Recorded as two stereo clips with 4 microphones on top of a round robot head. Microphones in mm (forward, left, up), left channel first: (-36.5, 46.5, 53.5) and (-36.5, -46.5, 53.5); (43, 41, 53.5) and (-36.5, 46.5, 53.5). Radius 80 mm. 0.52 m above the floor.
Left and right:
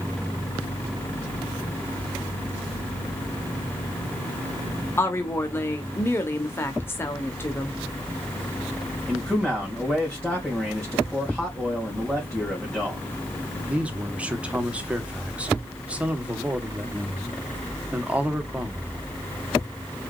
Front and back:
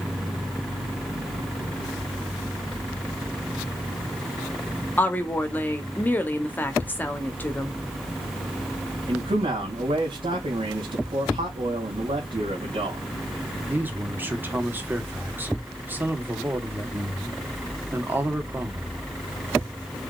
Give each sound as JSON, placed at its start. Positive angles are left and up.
{"t": 5.0, "sound": "a woman speaking", "azimuth_deg": 45, "distance_m": 1.1}
{"t": 9.1, "sound": "a man speaking", "azimuth_deg": -175, "distance_m": 3.0}
{"t": 13.7, "sound": "a man speaking", "azimuth_deg": -155, "distance_m": 1.3}